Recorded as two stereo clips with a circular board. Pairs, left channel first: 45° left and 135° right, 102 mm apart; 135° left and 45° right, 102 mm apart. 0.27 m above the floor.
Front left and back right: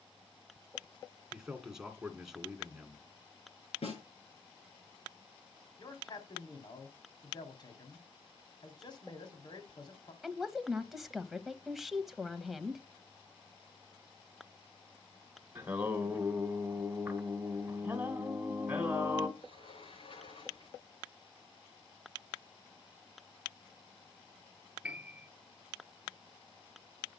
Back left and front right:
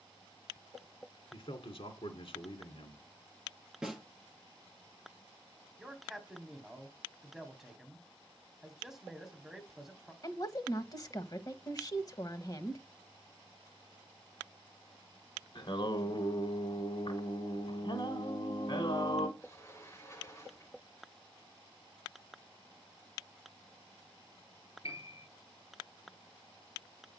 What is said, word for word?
He felt his awkwardness leaving him. Your Captain Nemo, the Devil Taken, has just made us a very pleasant proposition. And was it not discovered that your sheets were unhemmed? Hello. Hello. Hello.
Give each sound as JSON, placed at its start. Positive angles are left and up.
{"t": 1.3, "sound": "a man speaking", "azimuth_deg": 140, "distance_m": 2.5}
{"t": 3.8, "sound": "a snare drum", "azimuth_deg": 40, "distance_m": 6.5}
{"t": 5.8, "sound": "a man speaking", "azimuth_deg": 40, "distance_m": 2.0}
{"t": 10.2, "sound": "a woman speaking", "azimuth_deg": 140, "distance_m": 1.1}
{"t": 15.6, "sound": "singing", "azimuth_deg": 155, "distance_m": 2.0}
{"t": 19.4, "sound": "a sliding door", "azimuth_deg": 70, "distance_m": 8.5}
{"t": 24.8, "sound": "a piano", "azimuth_deg": 145, "distance_m": 4.5}